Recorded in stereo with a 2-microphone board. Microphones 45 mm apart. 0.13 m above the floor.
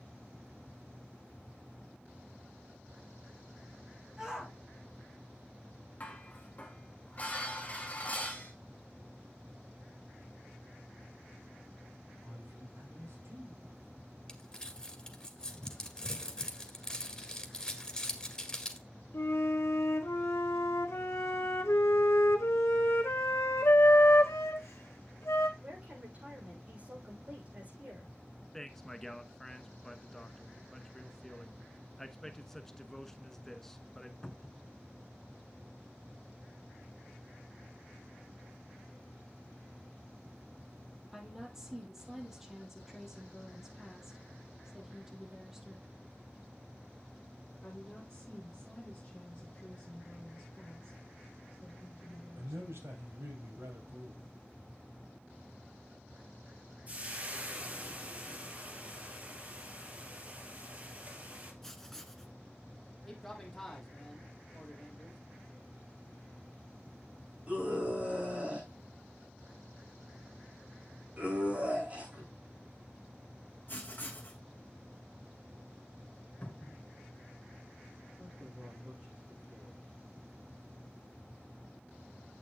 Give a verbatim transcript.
Thanks, my gallant friends, replied the doctor with much real feeling. I expected such devotion as this, but I... I do not see the slightest chance of tracing Vernon's past, said he to the barrister. I do not see the slightest chance of tracing Vernon's past, said he to the barrister. I noticed that he'd really be rather bold. Keep dropping ties, man, ordered Andrew.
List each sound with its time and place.
4.2 s a shout: 15° right (ahead or behind), 6.5 m
6.0 s dishes clattering: 35° left (ahead or behind), 4 m
12.2 s a man speaking: 70° right (ahead or behind), 5 m
14.3 s crumpling: 20° left (ahead or behind), 1.8 m
19.1 s a flute: 85° left, 1.7 m
25.6 s a woman speaking: 35° right (ahead or behind), 8 m
28.5 s a man speaking: 10° left (ahead or behind), 1.1 m
34.2 s a cupboard door: 10° left (ahead or behind), 0.5 m
41.1 s a woman speaking: 10° right (ahead or behind), 4 m
47.6 s a woman speaking: 20° left (ahead or behind), 3.5 m
52.4 s a man speaking: 70° right (ahead or behind), 3.5 m
56.9 s frying: 35° right (ahead or behind), 3.5 m
61.6 s writing: 10° left (ahead or behind), 1.4 m
63.0 s a man speaking: 5° left (ahead or behind), 5 m
67.5 s a scream: 35° right (ahead or behind), 7 m
73.7 s writing: 45° left (ahead or behind), 3 m
76.4 s a cupboard door: 35° left (ahead or behind), 2.5 m
78.2 s a man speaking: 30° right (ahead or behind), 6.5 m